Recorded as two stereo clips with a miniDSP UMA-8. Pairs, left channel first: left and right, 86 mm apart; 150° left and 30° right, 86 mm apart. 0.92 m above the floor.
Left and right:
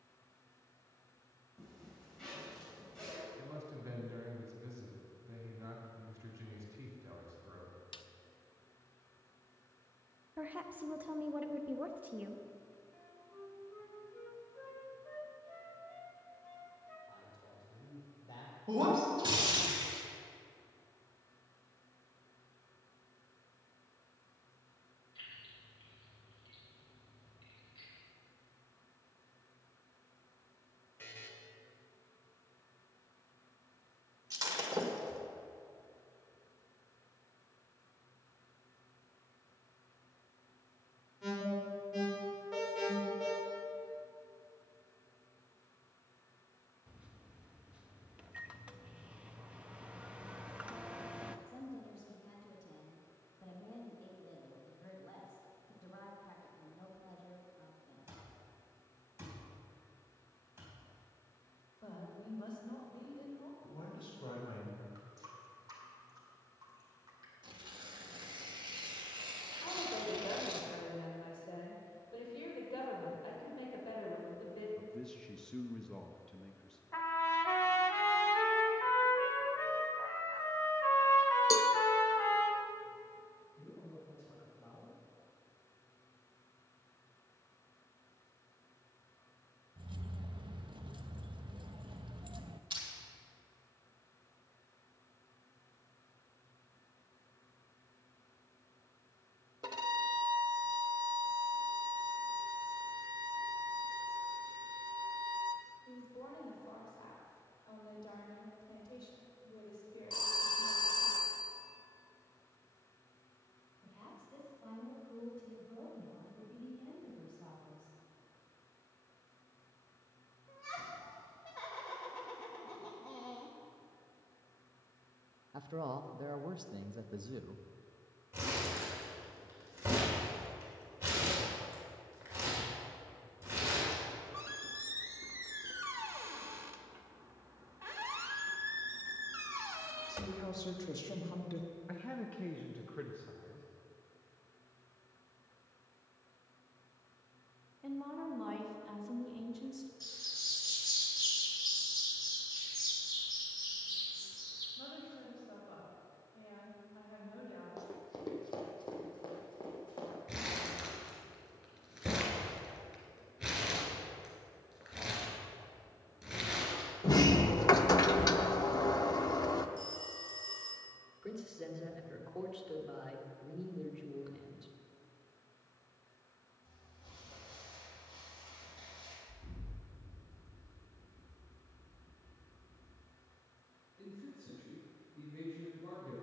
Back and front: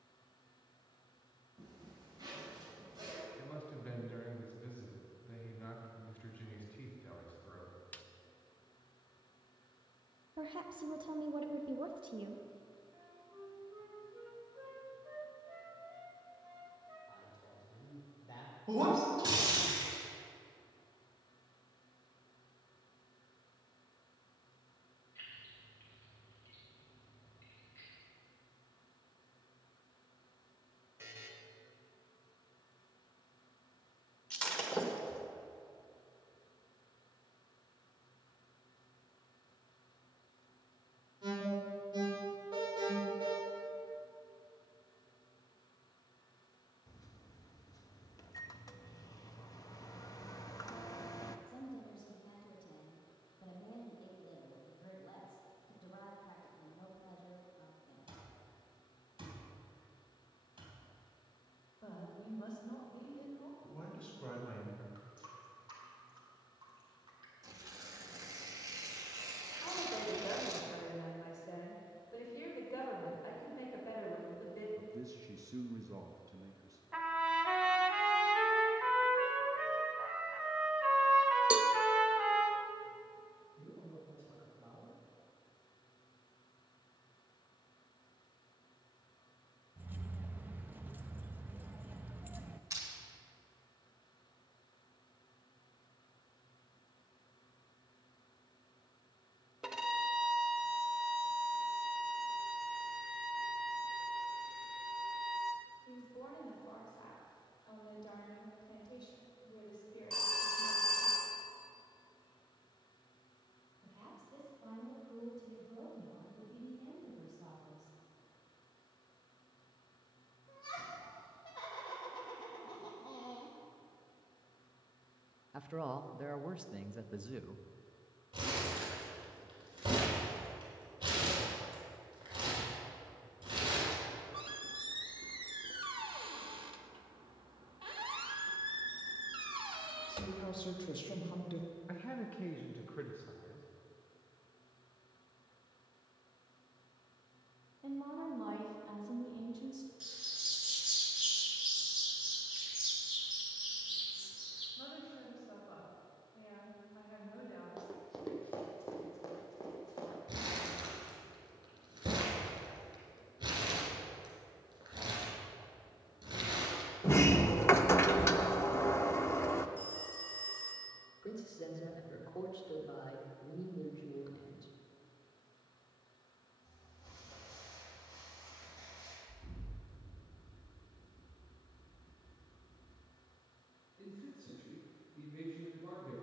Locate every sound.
1.6 s a zipper: 10° left, 5 m
3.4 s a man speaking: 140° right, 2.5 m
7.9 s a snare drum: 80° left, 0.5 m
10.4 s a woman speaking: 20° right, 0.9 m
12.9 s a flute: 15° left, 3.5 m
17.1 s a man speaking: 115° left, 4 m
18.7 s breaking glass: 60° right, 2.5 m
25.1 s keys jangling: 90° left, 3.5 m
31.0 s a buzzer: 25° left, 1.2 m
34.3 s breaking glass: 135° right, 1.5 m
41.2 s an alarm: 5° right, 3.5 m
46.9 s a microwave: 165° right, 0.6 m
51.5 s a woman speaking: 135° left, 1.9 m
58.1 s an alarm clock: 30° right, 3 m
61.8 s a woman speaking: 115° left, 3 m
63.6 s a man speaking: 75° left, 3.5 m
65.0 s a running tap: 50° right, 2 m
67.4 s tearing paper: 70° right, 1.2 m
69.6 s a woman speaking: 100° left, 3 m
74.8 s a man speaking: 10° left, 0.7 m
76.9 s a trumpet: 45° left, 1.1 m
81.5 s a cowbell: 45° left, 0.6 m
83.6 s a man speaking: 30° left, 4.5 m
89.8 s keys jangling: 95° right, 0.5 m
92.7 s crushing: 80° right, 2 m
99.6 s a violin: 115° right, 0.8 m
105.8 s a woman speaking: 120° left, 3.5 m
110.1 s a phone ringing: 70° left, 1.7 m
113.8 s a woman speaking: 15° left, 4.5 m
120.5 s laughter: 140° left, 1.4 m
125.5 s a man speaking: 105° right, 0.6 m
128.3 s crumpling: 30° right, 3.5 m
134.1 s a squeak: 30° right, 0.8 m
140.1 s a woman speaking: 130° left, 1.3 m
141.9 s a man speaking: 125° left, 0.9 m
147.8 s a woman speaking: 5° right, 1.7 m
150.0 s a bird: 50° left, 4 m
154.8 s a woman speaking: 100° left, 4.5 m
157.8 s running footsteps: 45° left, 1.7 m; by 160.2 s 115° left, 3.5 m
160.3 s crumpling: 5° right, 2.5 m
167.0 s a sliding door: 105° left, 0.6 m
169.8 s a phone ringing: 80° left, 1.2 m
171.2 s a man speaking: 175° right, 1.7 m
176.7 s crumpling: 105° left, 4 m
179.3 s an explosion: 110° left, 4.5 m
184.0 s a man speaking: 30° left, 5 m